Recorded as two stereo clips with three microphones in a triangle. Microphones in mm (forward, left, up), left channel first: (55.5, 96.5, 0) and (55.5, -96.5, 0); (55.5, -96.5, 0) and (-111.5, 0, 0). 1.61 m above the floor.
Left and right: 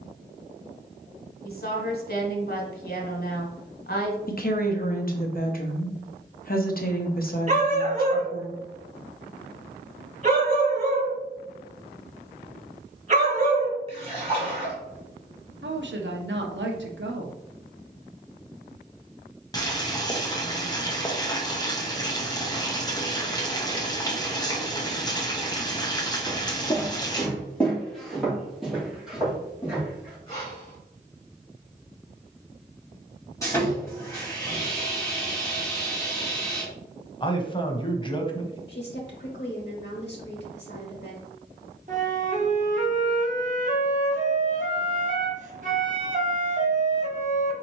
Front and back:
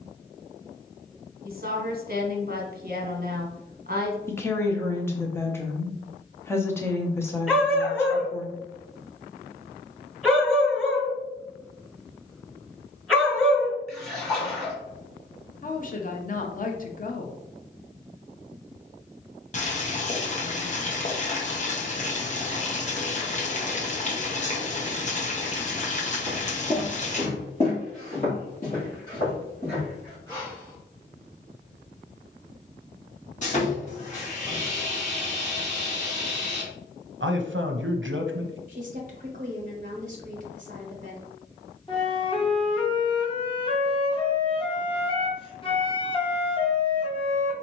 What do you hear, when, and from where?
1.4 s a woman speaking: 120° left, 1.1 m
4.3 s a woman speaking: 45° left, 0.8 m
7.5 s a dog barking: 110° right, 1.8 m
13.9 s a splash: 115° right, 1.7 m
15.6 s a woman speaking: 75° right, 0.7 m
19.5 s boiling: 20° left, 0.9 m
26.3 s footsteps: 50° left, 1.7 m; by 30.2 s 10° right, 3.5 m
30.3 s breathing: 35° left, 2.0 m
33.4 s sawing: 15° left, 1.7 m
37.2 s a man speaking: 150° left, 0.6 m
38.7 s a woman speaking: 110° left, 0.9 m
41.9 s a flute: 80° right, 0.9 m